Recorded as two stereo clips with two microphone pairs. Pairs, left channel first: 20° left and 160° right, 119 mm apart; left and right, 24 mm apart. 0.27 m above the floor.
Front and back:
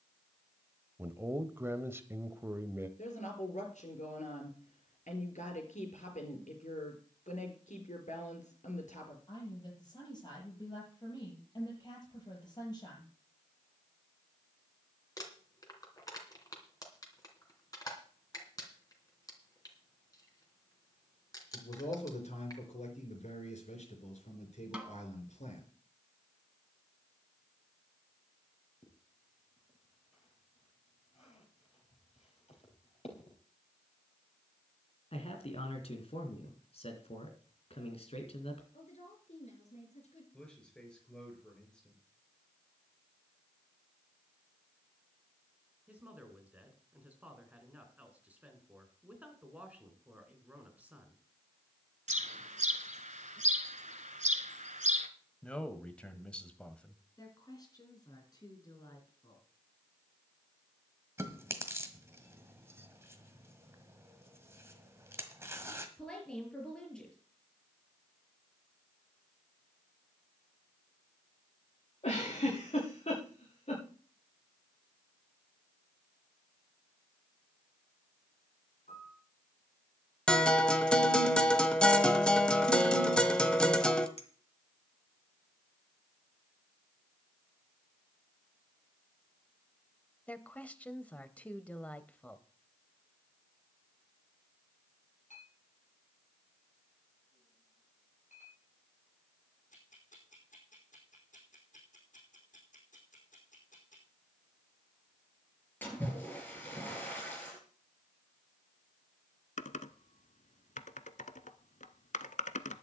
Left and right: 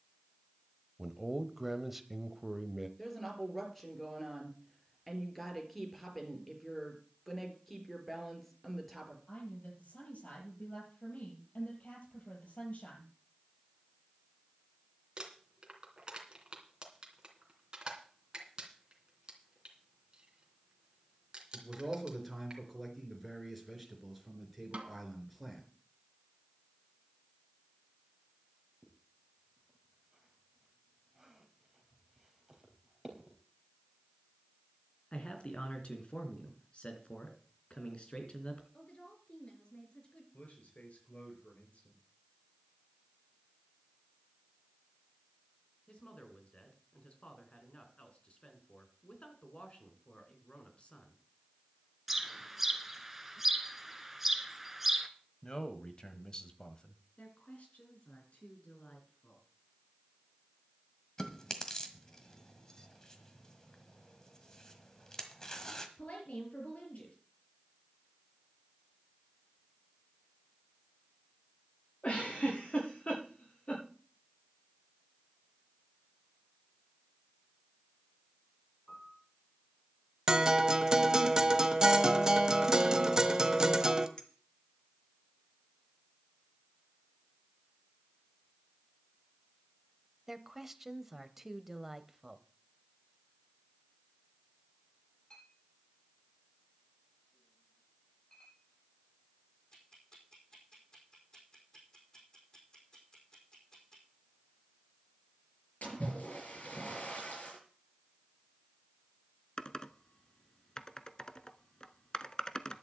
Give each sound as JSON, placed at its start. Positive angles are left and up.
{"t": 1.0, "sound": "a man speaking", "azimuth_deg": -150, "distance_m": 1.0}
{"t": 3.0, "sound": "a woman speaking", "azimuth_deg": 5, "distance_m": 4.0}
{"t": 9.3, "sound": "a woman speaking", "azimuth_deg": 75, "distance_m": 8.0}
{"t": 15.2, "sound": "crumpling", "azimuth_deg": -40, "distance_m": 3.0}
{"t": 21.5, "sound": "a man speaking", "azimuth_deg": 0, "distance_m": 4.0}
{"t": 24.7, "sound": "a snare drum", "azimuth_deg": -80, "distance_m": 2.0}
{"t": 28.8, "sound": "a zipper", "azimuth_deg": -15, "distance_m": 3.5}
{"t": 35.1, "sound": "a man speaking", "azimuth_deg": 50, "distance_m": 3.0}
{"t": 38.7, "sound": "a woman speaking", "azimuth_deg": 45, "distance_m": 4.5}
{"t": 40.3, "sound": "a man speaking", "azimuth_deg": 100, "distance_m": 4.5}
{"t": 45.9, "sound": "a woman speaking", "azimuth_deg": 120, "distance_m": 3.5}
{"t": 52.1, "sound": "a bird", "azimuth_deg": -170, "distance_m": 1.3}
{"t": 55.4, "sound": "a man speaking", "azimuth_deg": 95, "distance_m": 1.5}
{"t": 57.2, "sound": "a woman speaking", "azimuth_deg": 75, "distance_m": 4.0}
{"t": 61.2, "sound": "chewing", "azimuth_deg": 140, "distance_m": 1.7}
{"t": 66.0, "sound": "a woman speaking", "azimuth_deg": 100, "distance_m": 5.0}
{"t": 72.0, "sound": "a giggle", "azimuth_deg": 55, "distance_m": 5.5}
{"t": 78.9, "sound": "a piano", "azimuth_deg": 30, "distance_m": 6.0}
{"t": 80.3, "sound": "a guitar", "azimuth_deg": -60, "distance_m": 1.1}
{"t": 84.2, "sound": "a clink", "azimuth_deg": 45, "distance_m": 1.5}
{"t": 90.3, "sound": "a woman speaking", "azimuth_deg": -40, "distance_m": 0.9}
{"t": 95.3, "sound": "a clink", "azimuth_deg": 35, "distance_m": 5.0}
{"t": 99.7, "sound": "ticking", "azimuth_deg": 30, "distance_m": 5.0}
{"t": 105.8, "sound": "a splash", "azimuth_deg": 95, "distance_m": 6.5}
{"t": 109.6, "sound": "typing on a keyboard", "azimuth_deg": 35, "distance_m": 0.7}